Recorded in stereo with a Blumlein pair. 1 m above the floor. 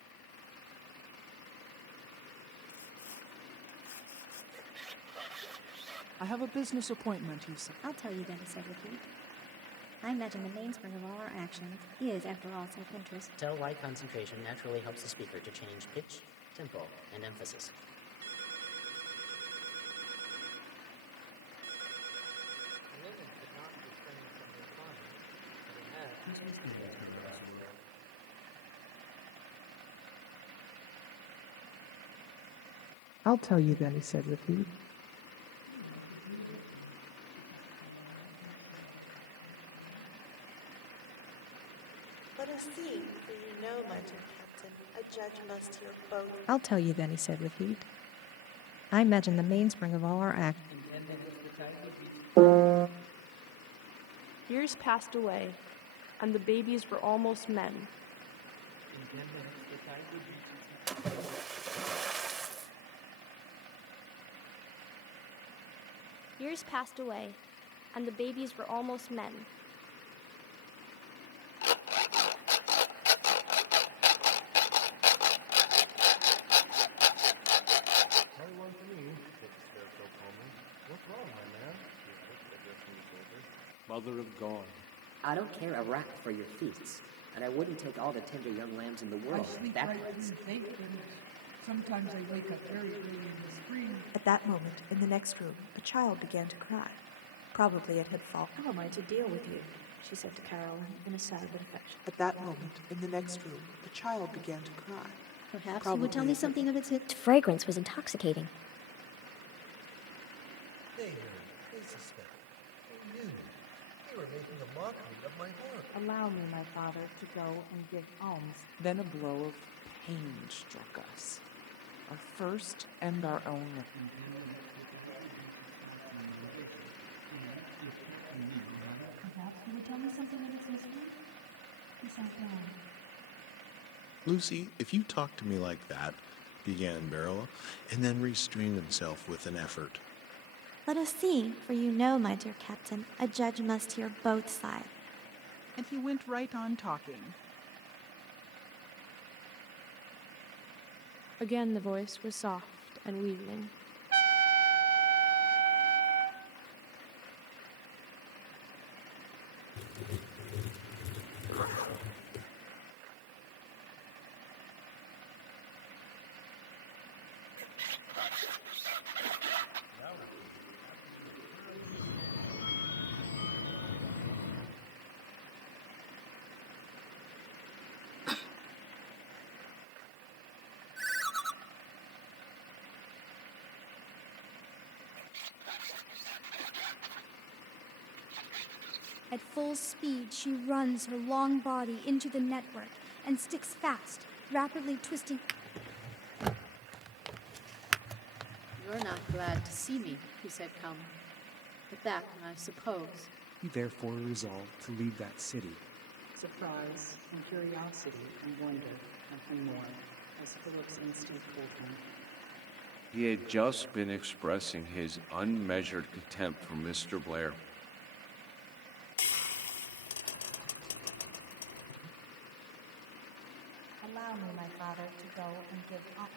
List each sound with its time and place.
2.7 s sawing: 70° left, 5 m
4.5 s a squeak: 10° right, 2.5 m
6.2 s a woman speaking: 15° right, 0.7 m
7.8 s a woman speaking: 10° right, 1.9 m
13.4 s a man speaking: 40° left, 3 m
18.2 s a ringtone: 65° right, 8.5 m
22.9 s a man speaking: 40° right, 4 m
26.3 s a man speaking: 65° left, 9 m
33.2 s a woman speaking: 40° left, 0.8 m
35.6 s a woman speaking: 65° left, 9.5 m
42.4 s a woman speaking: 40° left, 4.5 m
46.5 s a woman speaking: 35° left, 0.6 m
50.7 s a man speaking: 70° left, 6.5 m
52.4 s a piano: 40° right, 0.7 m
54.5 s a woman speaking: 50° left, 0.7 m
58.9 s a man speaking: 65° right, 4 m
60.9 s a splash: 15° right, 1.9 m
66.4 s a woman speaking: 15° left, 0.8 m
71.6 s an alarm clock: 60° left, 0.6 m
78.4 s a man speaking: 50° right, 3.5 m
83.9 s a man speaking: 30° left, 1.5 m
85.2 s a man speaking: 45° right, 1.9 m
89.3 s a woman speaking: 65° right, 5 m
94.1 s a woman speaking: 60° left, 0.9 m
98.6 s a woman speaking: 55° right, 3 m
102.1 s a woman speaking: 15° left, 3 m
105.5 s a woman speaking: 35° left, 2.0 m
107.1 s a woman speaking: 35° left, 0.6 m
111.0 s a man speaking: 40° right, 4.5 m
115.9 s a woman speaking: 60° left, 0.7 m
118.8 s a woman speaking: 40° left, 0.9 m
123.9 s a man speaking: 65° right, 8.5 m
129.2 s a woman speaking: 50° right, 5.5 m
134.3 s a man speaking: 40° left, 0.5 m
140.9 s a woman speaking: 15° right, 1.0 m
145.8 s a woman speaking: straight ahead, 0.6 m
151.4 s a woman speaking: straight ahead, 0.7 m
154.1 s a trumpet: 65° right, 1.6 m
159.8 s writing: 45° left, 0.6 m
161.5 s a zipper: 65° left, 1.6 m
167.6 s a squeak: 65° right, 1.4 m
169.9 s a man speaking: 60° left, 7 m
171.8 s a phone ringing: 65° left, 9 m
178.3 s a cough: straight ahead, 1.6 m
181.0 s a ringtone: 5° right, 1.6 m
185.2 s a squeak: 60° right, 1.3 m
189.3 s a woman speaking: straight ahead, 0.7 m
195.5 s a drawer: 15° right, 0.6 m
198.8 s a woman speaking: 15° right, 2.5 m
203.6 s a man speaking: 10° right, 1.1 m
206.4 s a woman speaking: 70° right, 3.5 m
213.1 s a man speaking: 10° right, 1.6 m
219.2 s frying: 70° left, 7.5 m
224.0 s a woman speaking: 55° right, 4 m